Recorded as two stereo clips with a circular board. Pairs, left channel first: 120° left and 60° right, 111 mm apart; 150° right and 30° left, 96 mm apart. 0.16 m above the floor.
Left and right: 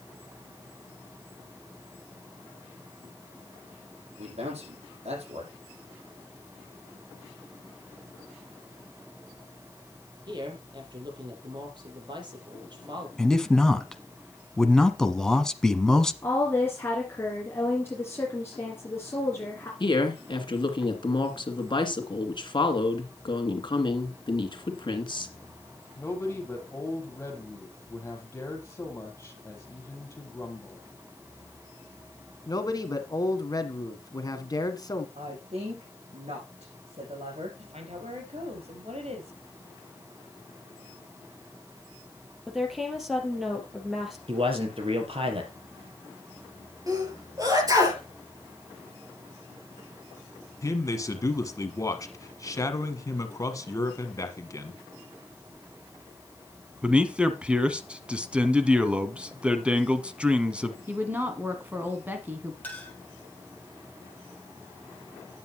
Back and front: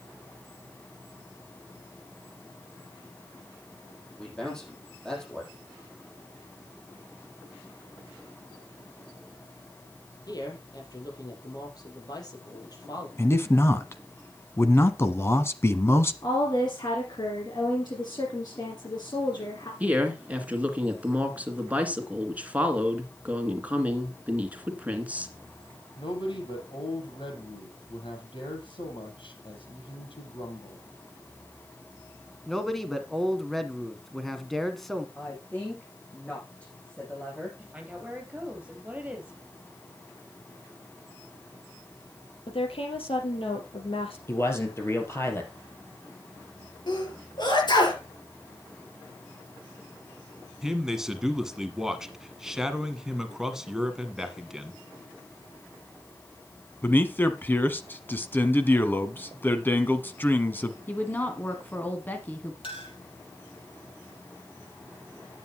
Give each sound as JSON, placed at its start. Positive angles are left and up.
{"t": 4.2, "sound": "a man speaking", "azimuth_deg": -70, "distance_m": 5.5}
{"t": 10.3, "sound": "a woman speaking", "azimuth_deg": -105, "distance_m": 4.0}
{"t": 13.2, "sound": "a man speaking", "azimuth_deg": -160, "distance_m": 1.1}
{"t": 16.2, "sound": "a woman speaking", "azimuth_deg": -175, "distance_m": 2.5}
{"t": 19.8, "sound": "a woman speaking", "azimuth_deg": 100, "distance_m": 2.0}
{"t": 26.0, "sound": "a man speaking", "azimuth_deg": -175, "distance_m": 5.5}
{"t": 32.5, "sound": "a man speaking", "azimuth_deg": 125, "distance_m": 1.5}
{"t": 35.1, "sound": "a woman speaking", "azimuth_deg": -75, "distance_m": 7.0}
{"t": 37.6, "sound": "a woman speaking", "azimuth_deg": -45, "distance_m": 4.0}
{"t": 42.5, "sound": "a woman speaking", "azimuth_deg": -150, "distance_m": 3.5}
{"t": 44.3, "sound": "a man speaking", "azimuth_deg": -90, "distance_m": 3.5}
{"t": 46.9, "sound": "a sneeze", "azimuth_deg": -115, "distance_m": 4.0}
{"t": 50.6, "sound": "a man speaking", "azimuth_deg": 110, "distance_m": 1.5}
{"t": 56.8, "sound": "a man speaking", "azimuth_deg": -125, "distance_m": 1.1}
{"t": 60.9, "sound": "a woman speaking", "azimuth_deg": -110, "distance_m": 1.7}
{"t": 62.6, "sound": "a clink", "azimuth_deg": -165, "distance_m": 3.0}